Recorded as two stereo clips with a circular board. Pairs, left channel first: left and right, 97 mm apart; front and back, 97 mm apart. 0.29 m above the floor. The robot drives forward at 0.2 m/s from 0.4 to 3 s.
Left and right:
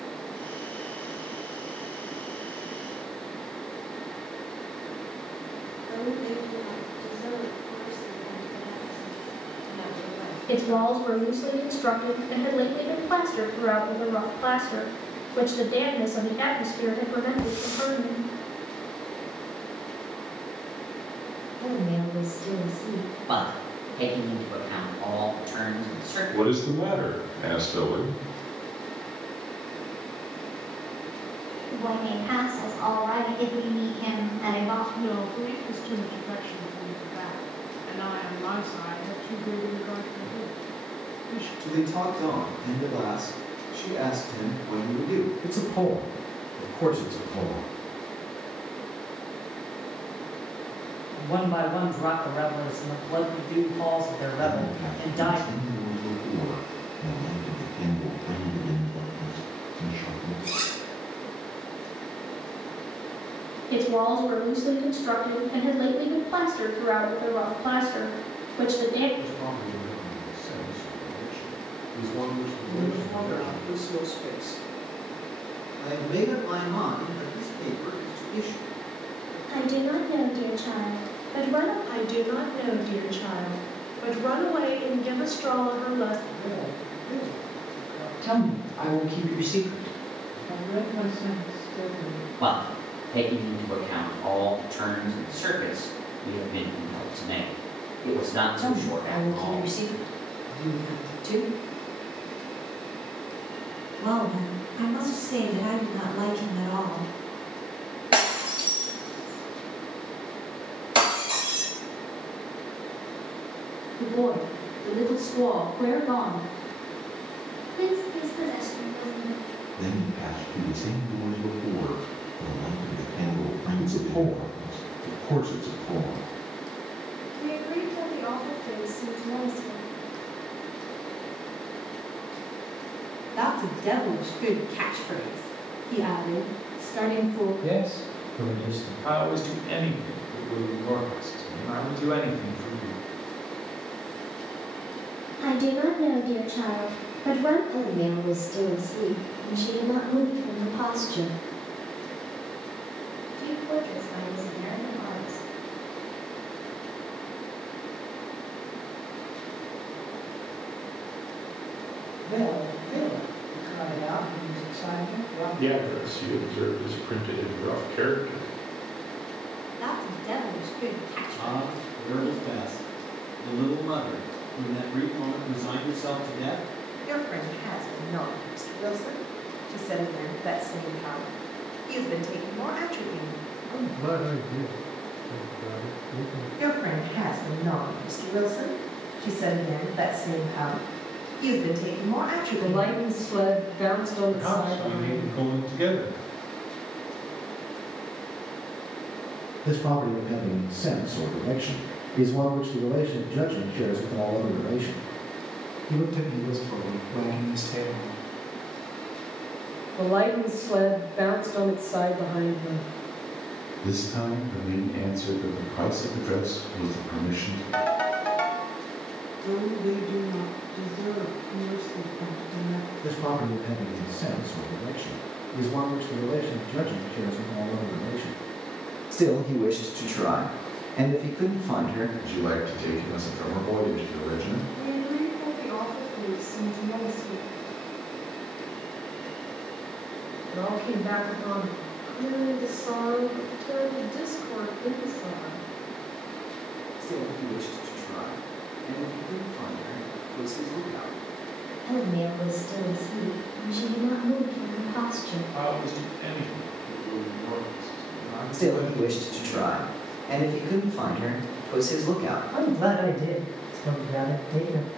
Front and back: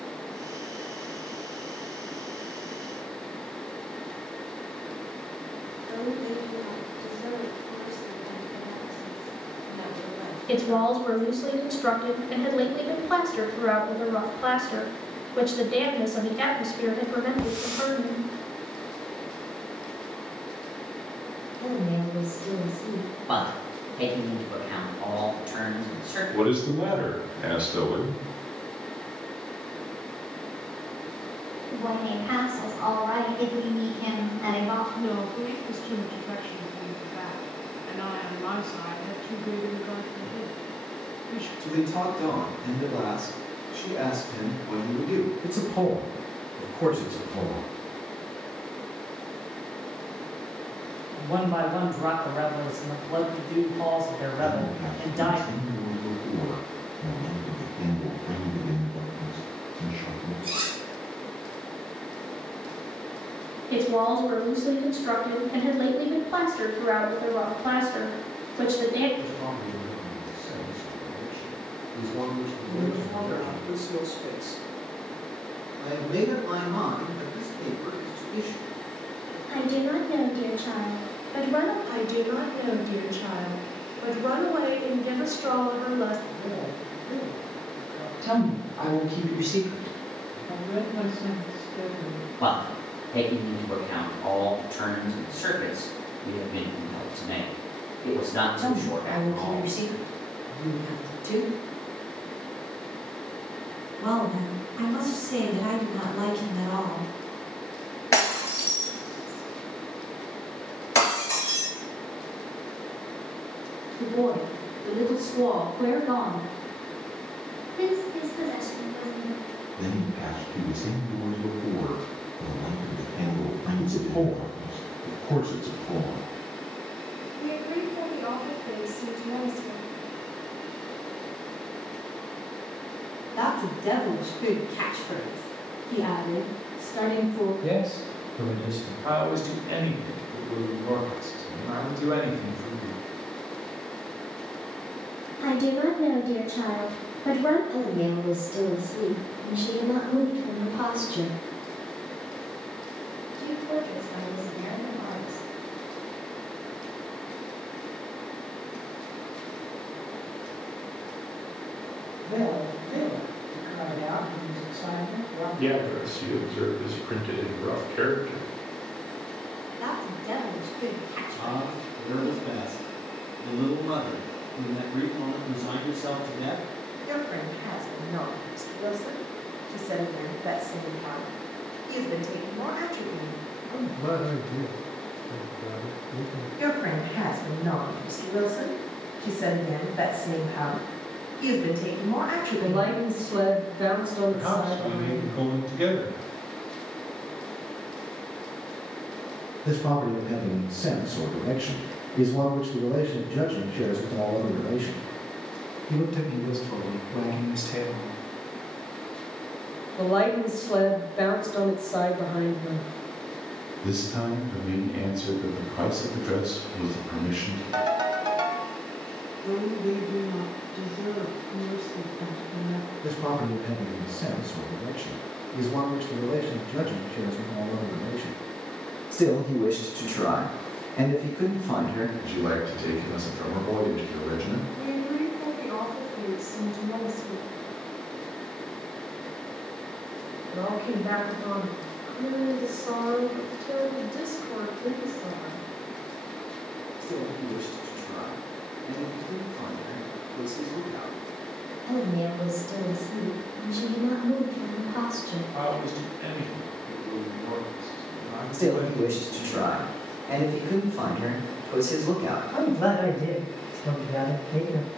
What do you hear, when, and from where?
5.9 s a woman speaking: 150° left, 1.3 m
10.5 s a woman speaking: 80° left, 0.9 m
17.4 s a hiss: 105° left, 1.4 m
21.6 s a woman speaking: 20° right, 1.0 m
23.3 s a man speaking: 100° right, 1.9 m
26.3 s a man speaking: 105° right, 1.4 m
31.7 s a woman speaking: 140° right, 1.2 m
34.9 s a woman speaking: 60° left, 0.9 m
41.6 s a man speaking: 80° right, 2 m
45.4 s a man speaking: 135° left, 1.0 m
51.1 s a man speaking: 155° left, 1.8 m
54.4 s a man speaking: 100° right, 1.6 m
60.4 s cutlery clinking: 170° left, 1.1 m
63.7 s a woman speaking: 125° right, 1.8 m
69.2 s a man speaking: 160° left, 1.5 m
72.7 s a woman speaking: 170° right, 1.6 m
75.8 s a man speaking: straight behind, 1.4 m
79.5 s a woman speaking: 60° right, 1.2 m
81.9 s a woman speaking: 170° left, 1.0 m
86.3 s a man speaking: 125° right, 2.0 m
88.2 s a woman speaking: 150° right, 1.7 m
90.5 s a woman speaking: 75° right, 1.3 m
92.4 s a man speaking: 65° right, 1.9 m
98.6 s a woman speaking: 155° left, 1.6 m
104.0 s a woman speaking: 85° right, 2.5 m
108.1 s breaking glass: 55° right, 1.4 m
114.0 s a woman speaking: 175° left, 2 m
117.8 s a woman speaking: 80° right, 1.7 m
119.8 s a man speaking: 125° right, 1.0 m
123.8 s a man speaking: 65° right, 1.3 m
127.4 s a woman speaking: 150° right, 1.6 m
133.4 s a woman speaking: 40° right, 1.1 m
137.6 s a man speaking: 100° right, 1.2 m
139.0 s a man speaking: 165° left, 1.3 m
145.4 s a woman speaking: 40° right, 1.1 m
147.7 s a woman speaking: 115° right, 1.7 m
153.4 s a woman speaking: 150° right, 2.5 m
162.2 s a man speaking: 155° right, 2 m
165.6 s a man speaking: 95° right, 2.5 m
169.8 s a woman speaking: 155° right, 1.1 m
171.3 s a man speaking: 175° left, 2.5 m
177.1 s a woman speaking: 170° right, 1.0 m
183.7 s a man speaking: 25° right, 1.1 m
186.6 s a woman speaking: 65° right, 2.5 m
192.6 s a woman speaking: 175° left, 2 m
194.3 s a man speaking: 120° right, 1.5 m
199.7 s a man speaking: 70° right, 1.4 m
205.9 s a man speaking: 80° right, 1.5 m
210.0 s a woman speaking: 70° right, 1.0 m
213.8 s a man speaking: 110° left, 1.7 m
217.7 s a ringtone: 160° left, 0.5 m
219.4 s a woman speaking: 90° right, 1.7 m
223.0 s a man speaking: 60° left, 0.9 m
229.1 s a man speaking: 45° right, 1.4 m
232.2 s a man speaking: 135° right, 2 m
234.8 s a woman speaking: 100° left, 1.4 m
240.5 s a woman speaking: 145° right, 1.3 m
247.0 s a man speaking: straight behind, 2.0 m
251.9 s a woman speaking: 155° right, 1.2 m
255.5 s a man speaking: 130° right, 1.8 m
258.5 s a man speaking: straight behind, 1.5 m
262.5 s a man speaking: 50° right, 1.4 m